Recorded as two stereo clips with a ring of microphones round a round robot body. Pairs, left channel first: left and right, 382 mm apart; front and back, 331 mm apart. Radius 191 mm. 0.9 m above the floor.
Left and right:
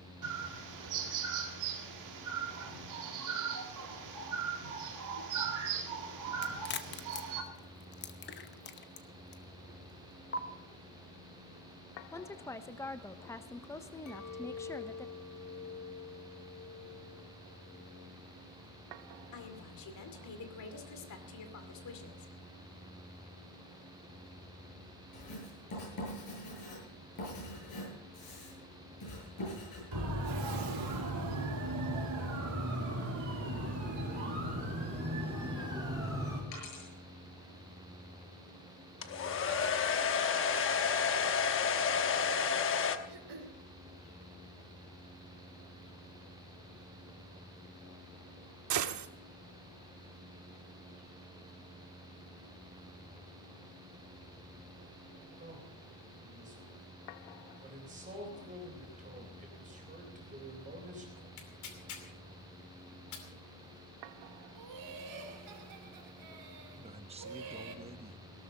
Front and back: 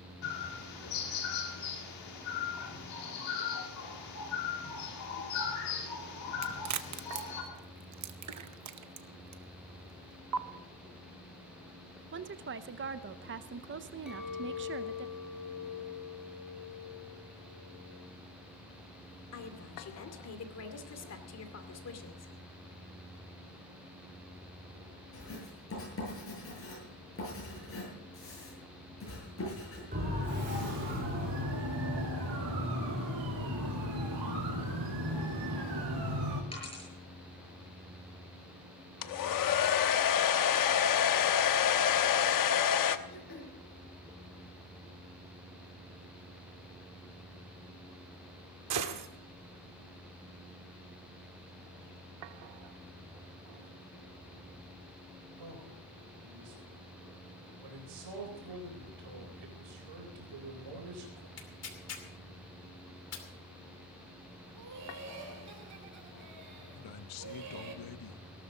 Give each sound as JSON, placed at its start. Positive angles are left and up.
{"t": 0.2, "sound": "a bird", "azimuth_deg": -45, "distance_m": 2.0}
{"t": 6.4, "sound": "a crack", "azimuth_deg": 150, "distance_m": 0.9}
{"t": 12.1, "sound": "a woman speaking", "azimuth_deg": 170, "distance_m": 0.7}
{"t": 14.1, "sound": "a clink", "azimuth_deg": 90, "distance_m": 3.5}
{"t": 19.3, "sound": "a woman speaking", "azimuth_deg": 40, "distance_m": 2.5}
{"t": 25.1, "sound": "writing", "azimuth_deg": 50, "distance_m": 9.5}
{"t": 29.9, "sound": "a siren", "azimuth_deg": -115, "distance_m": 3.5}
{"t": 36.5, "sound": "a dropped coin", "azimuth_deg": 75, "distance_m": 7.5}
{"t": 39.0, "sound": "a hair dryer", "azimuth_deg": 30, "distance_m": 1.0}
{"t": 43.1, "sound": "throat clearing", "azimuth_deg": -65, "distance_m": 2.5}
{"t": 48.7, "sound": "a gunshot", "azimuth_deg": -135, "distance_m": 0.8}
{"t": 55.4, "sound": "a man speaking", "azimuth_deg": -160, "distance_m": 4.0}
{"t": 61.4, "sound": "tearing paper", "azimuth_deg": 45, "distance_m": 2.5}
{"t": 64.5, "sound": "laughter", "azimuth_deg": -130, "distance_m": 3.0}
{"t": 66.8, "sound": "a man speaking", "azimuth_deg": -15, "distance_m": 0.8}